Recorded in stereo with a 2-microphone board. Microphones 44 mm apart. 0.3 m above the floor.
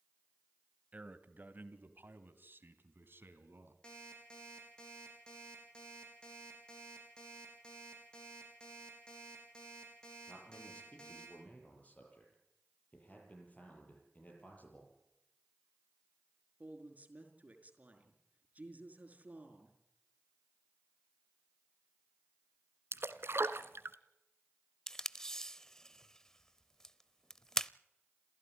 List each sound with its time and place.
0.9 s a man speaking: 35° right (ahead or behind), 1.8 m; by 3.7 s 65° right (ahead or behind), 3 m
3.8 s an alarm clock: 20° left (ahead or behind), 6 m
10.3 s a man speaking: 35° left (ahead or behind), 9.5 m
16.6 s a woman speaking: 35° right (ahead or behind), 4.5 m
22.9 s a splash: 75° right (ahead or behind), 1.2 m
24.9 s tape being pulled: 10° left (ahead or behind), 0.6 m